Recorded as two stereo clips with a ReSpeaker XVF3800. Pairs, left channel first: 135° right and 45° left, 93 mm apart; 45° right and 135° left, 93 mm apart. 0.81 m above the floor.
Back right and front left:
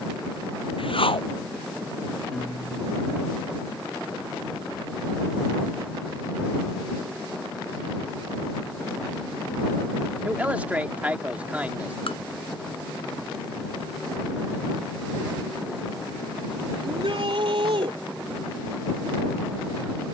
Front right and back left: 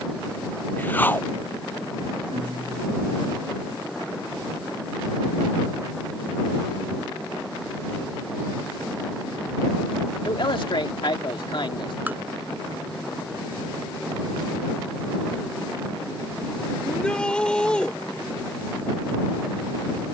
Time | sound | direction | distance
0.8 | a whoosh | 115° right | ?
2.3 | a guitar | 145° left | ?
10.2 | a man speaking | 25° right | ?
12.1 | tapping | 150° right | ?
16.8 | a shout | 35° left | ?